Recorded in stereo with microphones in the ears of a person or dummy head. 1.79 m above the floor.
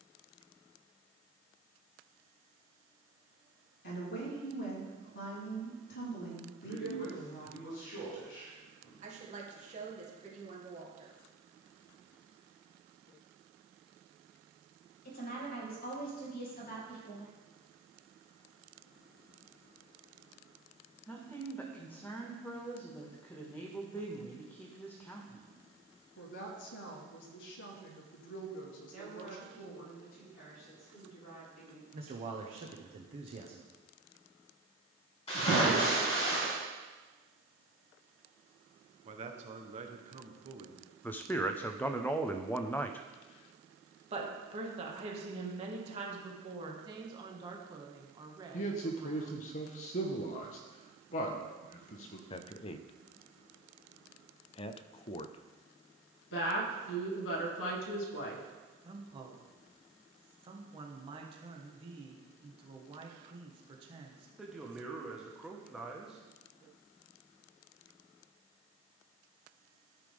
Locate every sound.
3.8 s a woman speaking: 60° left (ahead or behind), 2.5 m
6.6 s a man speaking: 75° left (ahead or behind), 3 m
9.0 s a woman speaking: 40° right (ahead or behind), 2.0 m
15.1 s a woman speaking: 50° left (ahead or behind), 2.5 m
21.1 s a woman speaking: 10° left (ahead or behind), 1.6 m
26.2 s a woman speaking: 60° left (ahead or behind), 1.2 m
28.9 s a woman speaking: 55° left (ahead or behind), 4.5 m
31.9 s a man speaking: 30° right (ahead or behind), 0.8 m
35.3 s a splash: 35° left (ahead or behind), 4.5 m
39.0 s a man speaking: 35° right (ahead or behind), 0.9 m
41.0 s a man speaking: 10° left (ahead or behind), 0.5 m
44.1 s a woman speaking: 35° right (ahead or behind), 1.8 m
46.8 s a woman speaking: 25° right (ahead or behind), 1.5 m
48.5 s a man speaking: 40° left (ahead or behind), 0.9 m
52.3 s a man speaking: 30° left (ahead or behind), 0.5 m
56.3 s a woman speaking: 70° left (ahead or behind), 1.8 m
58.8 s a man speaking: 30° right (ahead or behind), 1.4 m
64.4 s a man speaking: 5° right (ahead or behind), 1.3 m